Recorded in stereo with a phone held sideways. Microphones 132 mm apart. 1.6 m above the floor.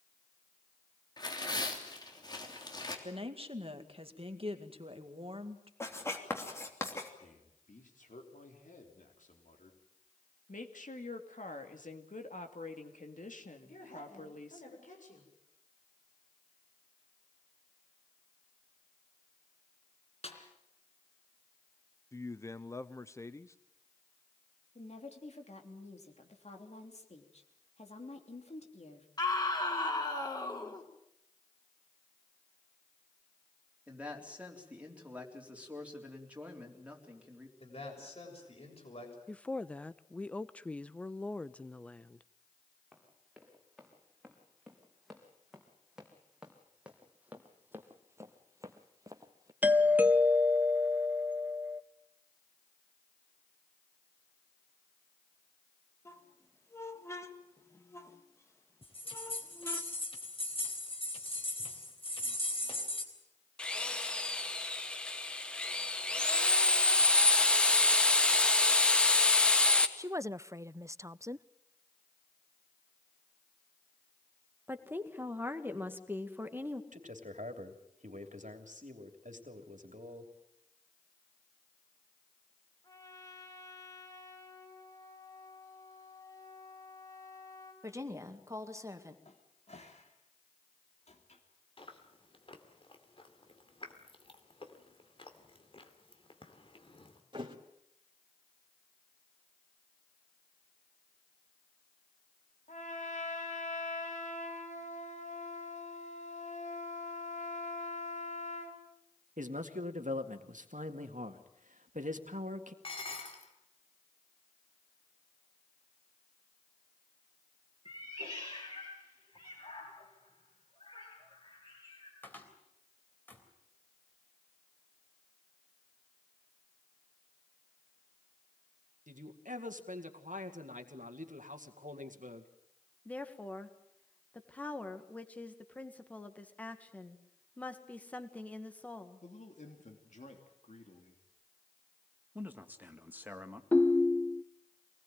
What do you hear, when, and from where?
1.2 s tearing paper: 30° left (ahead or behind), 3.5 m
3.0 s a woman speaking: 45° right (ahead or behind), 2 m
5.8 s writing: 20° left (ahead or behind), 3 m
7.2 s a man speaking: 80° left, 4.5 m
10.5 s a woman speaking: 75° left (ahead or behind), 2.5 m
13.6 s a man speaking: 75° left (ahead or behind), 7.5 m
20.2 s a snare drum: 50° left (ahead or behind), 3 m
22.1 s a man speaking: 20° left (ahead or behind), 0.8 m
24.8 s a woman speaking: 55° left (ahead or behind), 3 m
29.2 s a scream: 30° left (ahead or behind), 3.5 m
33.9 s a man speaking: 10° right (ahead or behind), 3.5 m
37.6 s a man speaking: 50° left (ahead or behind), 7 m
39.3 s a woman speaking: 10° left (ahead or behind), 0.7 m
42.9 s running footsteps: centre (ahead or behind), 6.5 m; by 49.5 s 25° right (ahead or behind), 1.9 m
49.6 s a doorbell: 15° right (ahead or behind), 0.8 m
56.0 s a squeak: 20° left (ahead or behind), 1.6 m
58.8 s a bell: 45° left (ahead or behind), 4 m
63.6 s a drill: 10° left (ahead or behind), 1.3 m
70.0 s a woman speaking: 20° right (ahead or behind), 0.5 m
74.7 s a woman speaking: 15° right (ahead or behind), 1.9 m
76.9 s a man speaking: 75° right (ahead or behind), 3 m
82.8 s a trumpet: 30° left (ahead or behind), 4.5 m
87.8 s a woman speaking: 25° right (ahead or behind), 2.5 m
89.2 s a cupboard door: 55° left (ahead or behind), 3 m
91.8 s chewing: 45° left (ahead or behind), 2.5 m
97.3 s a thud: 40° right (ahead or behind), 2.5 m
102.7 s a trumpet: 70° left (ahead or behind), 3.5 m
109.4 s a man speaking: 75° right (ahead or behind), 1.9 m
112.8 s dishes clattering: 45° left (ahead or behind), 3.5 m
117.8 s a cat meowing: 45° left (ahead or behind), 4.5 m
122.2 s a cupboard door: 15° left (ahead or behind), 3.5 m
129.1 s a man speaking: 75° right (ahead or behind), 1.9 m
133.1 s a woman speaking: 10° left (ahead or behind), 1.9 m
139.2 s a man speaking: 65° left (ahead or behind), 3 m
142.3 s a man speaking: 15° right (ahead or behind), 1.9 m
143.7 s a ringtone: 15° left (ahead or behind), 0.6 m